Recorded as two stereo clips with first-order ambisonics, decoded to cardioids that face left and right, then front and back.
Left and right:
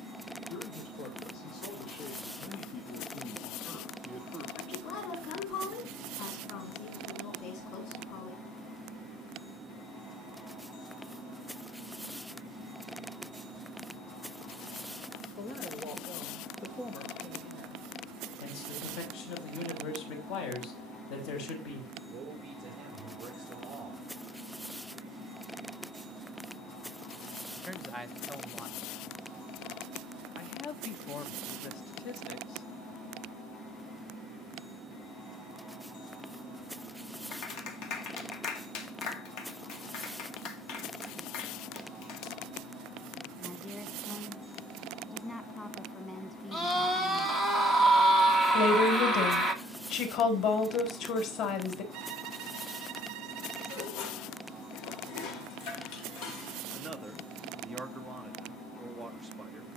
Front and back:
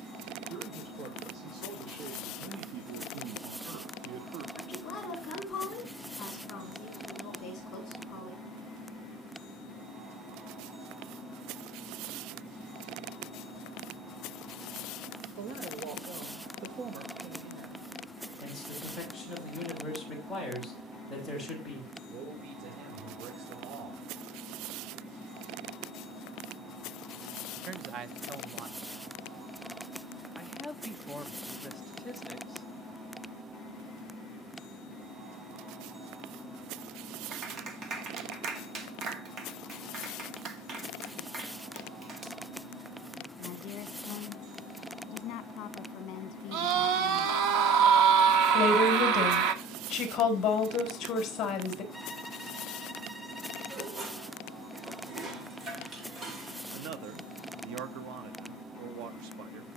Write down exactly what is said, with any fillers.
Hence, the perfection of the universe requires that there should be woe be to him who breaks them all. He turns his eyes to tell him why. I have before me the statistics. My dearest son, it is not proper for men to be ah! Later in the day, she called Baldos to her side as they... Another, the Argyronodon, or water spider,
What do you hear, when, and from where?
0.5 s a man speaking: 125° left, 3 m; by 4.5 s 175° right, 1.7 m
4.5 s a woman speaking: 70° left, 9.5 m
15.4 s a woman speaking: 150° left, 4 m
18.4 s a man speaking: 95° left, 5.5 m
22.1 s a man speaking: 160° right, 6 m
27.6 s a man speaking: 170° left, 0.7 m
30.4 s a man speaking: 95° left, 0.9 m
37.3 s a clap: 120° left, 2.0 m
43.4 s a woman speaking: 10° left, 1.0 m
46.5 s a scream: 165° left, 2 m
48.5 s a woman speaking: 55° left, 3.5 m
51.9 s a violin: 95° right, 0.7 m
53.7 s dishes clattering: 115° left, 2.5 m
56.7 s a man speaking: 175° right, 1.3 m